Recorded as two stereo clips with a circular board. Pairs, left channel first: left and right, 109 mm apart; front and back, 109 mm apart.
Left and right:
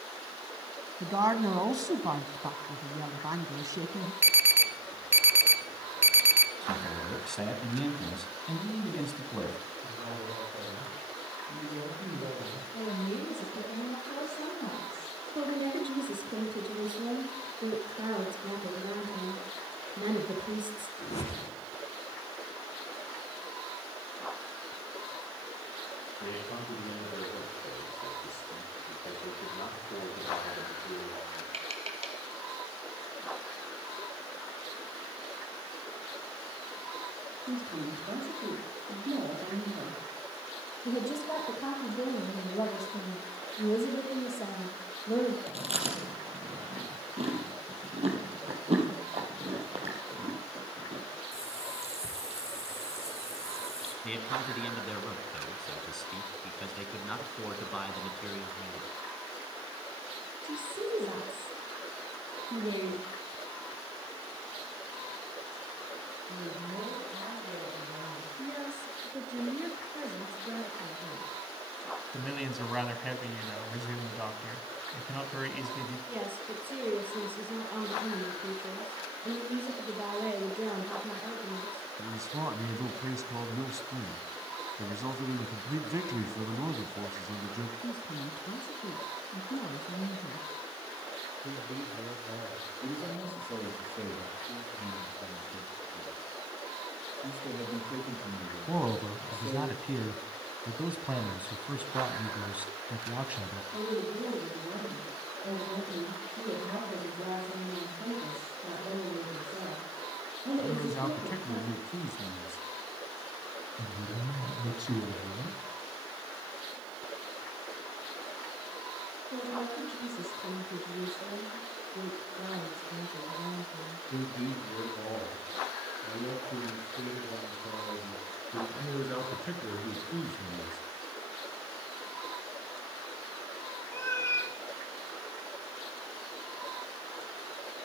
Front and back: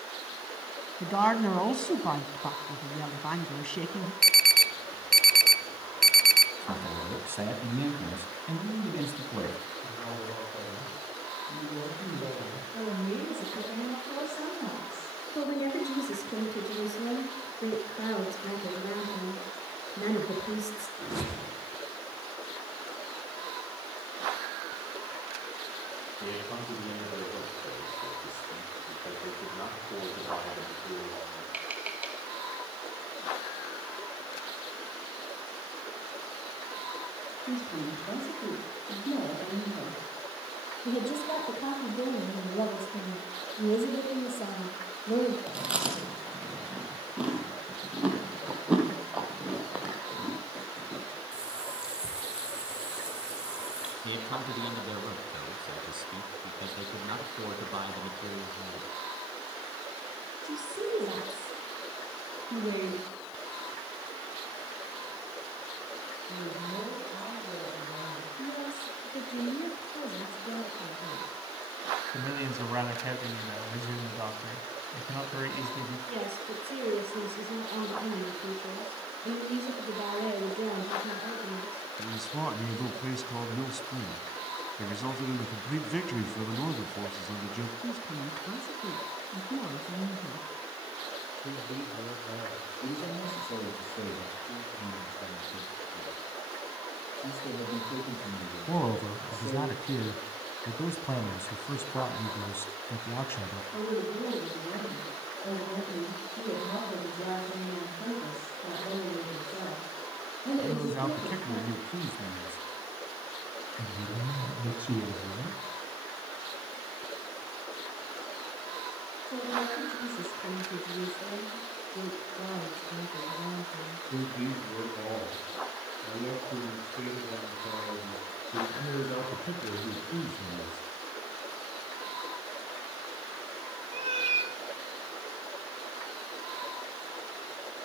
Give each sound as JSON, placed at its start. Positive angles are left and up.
{"t": 1.0, "sound": "a woman speaking", "azimuth_deg": -75, "distance_m": 1.2}
{"t": 4.2, "sound": "an alarm", "azimuth_deg": -80, "distance_m": 0.7}
{"t": 6.6, "sound": "a man speaking", "azimuth_deg": 170, "distance_m": 1.7}
{"t": 9.8, "sound": "a man speaking", "azimuth_deg": -85, "distance_m": 9.0}
{"t": 12.7, "sound": "a woman speaking", "azimuth_deg": 90, "distance_m": 8.0}
{"t": 15.3, "sound": "a woman speaking", "azimuth_deg": -55, "distance_m": 3.5}
{"t": 21.0, "sound": "a whoosh", "azimuth_deg": 90, "distance_m": 9.0}
{"t": 26.2, "sound": "a man speaking", "azimuth_deg": 70, "distance_m": 7.5}
{"t": 31.5, "sound": "tapping", "azimuth_deg": -105, "distance_m": 1.2}
{"t": 37.4, "sound": "a woman speaking", "azimuth_deg": -60, "distance_m": 7.5}
{"t": 40.9, "sound": "a woman speaking", "azimuth_deg": 35, "distance_m": 4.5}
{"t": 45.5, "sound": "chewing", "azimuth_deg": -100, "distance_m": 3.0}
{"t": 51.3, "sound": "a running tap", "azimuth_deg": -100, "distance_m": 5.0}
{"t": 54.0, "sound": "a man speaking", "azimuth_deg": 175, "distance_m": 2.0}
{"t": 60.4, "sound": "a woman speaking", "azimuth_deg": -130, "distance_m": 5.0}
{"t": 66.3, "sound": "a woman speaking", "azimuth_deg": -75, "distance_m": 6.0}
{"t": 68.4, "sound": "a woman speaking", "azimuth_deg": -25, "distance_m": 3.0}
{"t": 72.1, "sound": "a man speaking", "azimuth_deg": -175, "distance_m": 1.3}
{"t": 76.1, "sound": "a woman speaking", "azimuth_deg": -160, "distance_m": 4.5}
{"t": 82.0, "sound": "a man speaking", "azimuth_deg": -85, "distance_m": 1.1}
{"t": 87.8, "sound": "a woman speaking", "azimuth_deg": 80, "distance_m": 1.8}
{"t": 91.4, "sound": "a man speaking", "azimuth_deg": -130, "distance_m": 2.5}
{"t": 92.8, "sound": "a man speaking", "azimuth_deg": -20, "distance_m": 4.5}
{"t": 98.7, "sound": "a man speaking", "azimuth_deg": -30, "distance_m": 1.3}
{"t": 103.7, "sound": "a woman speaking", "azimuth_deg": -55, "distance_m": 7.5}
{"t": 110.6, "sound": "a man speaking", "azimuth_deg": 125, "distance_m": 1.3}
{"t": 113.8, "sound": "a man speaking", "azimuth_deg": -110, "distance_m": 1.8}
{"t": 119.3, "sound": "a woman speaking", "azimuth_deg": -70, "distance_m": 5.5}
{"t": 124.1, "sound": "a man speaking", "azimuth_deg": 80, "distance_m": 4.0}
{"t": 128.7, "sound": "a man speaking", "azimuth_deg": 0, "distance_m": 3.0}
{"t": 133.9, "sound": "a cat meowing", "azimuth_deg": 155, "distance_m": 0.7}